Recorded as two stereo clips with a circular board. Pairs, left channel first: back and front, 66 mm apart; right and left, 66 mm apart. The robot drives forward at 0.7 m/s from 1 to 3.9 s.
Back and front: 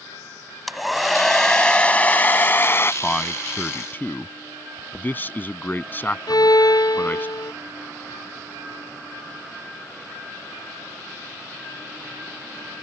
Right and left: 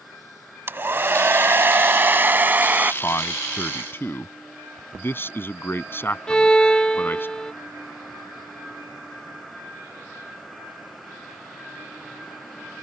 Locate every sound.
0.7 s a hair dryer: 90° left; by 2.9 s 145° left
3.0 s a man speaking: 105° right; by 7.3 s 130° right
6.3 s a violin: 170° right